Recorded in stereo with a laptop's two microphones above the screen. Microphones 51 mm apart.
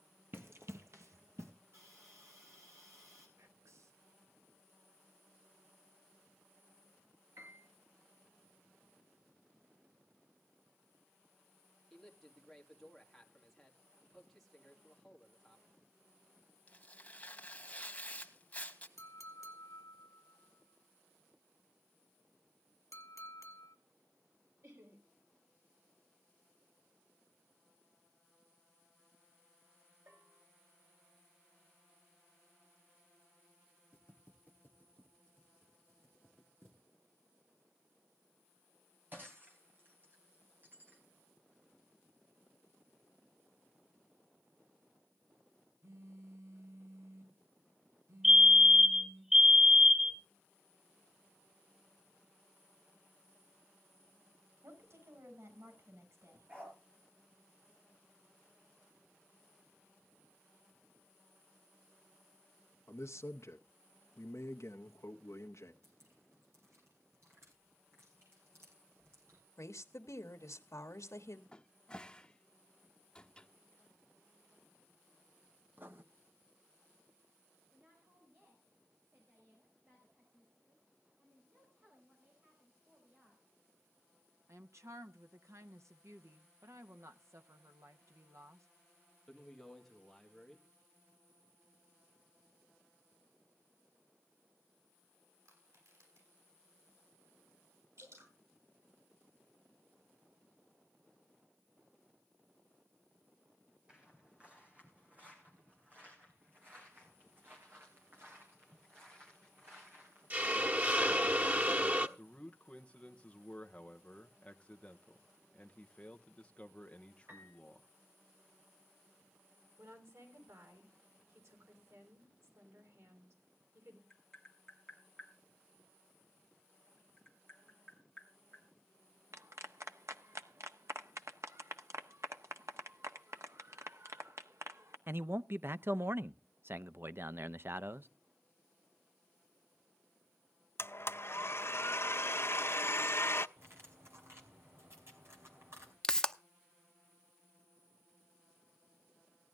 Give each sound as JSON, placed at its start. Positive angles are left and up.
{"t": 0.3, "sound": "running footsteps", "side_deg": -45, "distance_m": 1.4}
{"t": 1.7, "sound": "a hiss", "side_deg": -65, "distance_m": 5.0}
{"t": 3.4, "sound": "whispering", "side_deg": -65, "distance_m": 0.8}
{"t": 7.4, "sound": "a piano", "side_deg": -85, "distance_m": 7.5}
{"t": 11.9, "sound": "a man speaking", "side_deg": 0, "distance_m": 2.0}
{"t": 16.7, "sound": "tearing paper", "side_deg": 30, "distance_m": 1.3}
{"t": 19.0, "sound": "a clink", "side_deg": 75, "distance_m": 1.4}
{"t": 24.6, "sound": "laughter", "side_deg": -80, "distance_m": 4.5}
{"t": 30.1, "sound": "a bell", "side_deg": -75, "distance_m": 4.0}
{"t": 33.9, "sound": "footsteps", "side_deg": -20, "distance_m": 2.5}
{"t": 39.1, "sound": "breaking glass", "side_deg": -40, "distance_m": 3.5}
{"t": 45.8, "sound": "a phone buzzing", "side_deg": -60, "distance_m": 2.0}
{"t": 48.2, "sound": "a fire alarm", "side_deg": -10, "distance_m": 1.6}
{"t": 54.6, "sound": "a woman speaking", "side_deg": -70, "distance_m": 7.0}
{"t": 56.5, "sound": "a dog barking", "side_deg": -35, "distance_m": 6.0}
{"t": 62.9, "sound": "a man speaking", "side_deg": 70, "distance_m": 1.0}
{"t": 65.8, "sound": "dripping", "side_deg": -60, "distance_m": 9.5}
{"t": 69.6, "sound": "a woman speaking", "side_deg": 80, "distance_m": 1.4}
{"t": 71.5, "sound": "a cupboard door", "side_deg": 15, "distance_m": 0.8}
{"t": 75.8, "sound": "writing", "side_deg": -40, "distance_m": 1.1}
{"t": 77.7, "sound": "a woman speaking", "side_deg": -45, "distance_m": 4.0}
{"t": 84.5, "sound": "a woman speaking", "side_deg": -70, "distance_m": 1.1}
{"t": 89.3, "sound": "a man speaking", "side_deg": 5, "distance_m": 1.6}
{"t": 95.5, "sound": "crushing", "side_deg": -80, "distance_m": 10.0}
{"t": 98.0, "sound": "dripping", "side_deg": -75, "distance_m": 9.0}
{"t": 103.9, "sound": "footsteps", "side_deg": -20, "distance_m": 2.0}
{"t": 110.3, "sound": "a hiss", "side_deg": -35, "distance_m": 1.2}
{"t": 112.2, "sound": "a man speaking", "side_deg": 20, "distance_m": 0.9}
{"t": 117.3, "sound": "a piano", "side_deg": -55, "distance_m": 2.5}
{"t": 119.8, "sound": "a woman speaking", "side_deg": -70, "distance_m": 6.0}
{"t": 124.1, "sound": "tapping", "side_deg": 10, "distance_m": 2.5}
{"t": 129.3, "sound": "a clap", "side_deg": -65, "distance_m": 1.1}
{"t": 135.1, "sound": "a man speaking", "side_deg": -50, "distance_m": 0.6}
{"t": 140.8, "sound": "a blender", "side_deg": 55, "distance_m": 0.6}
{"t": 143.6, "sound": "cutlery clinking", "side_deg": -55, "distance_m": 2.5}
{"t": 146.0, "sound": "a pop", "side_deg": 10, "distance_m": 0.7}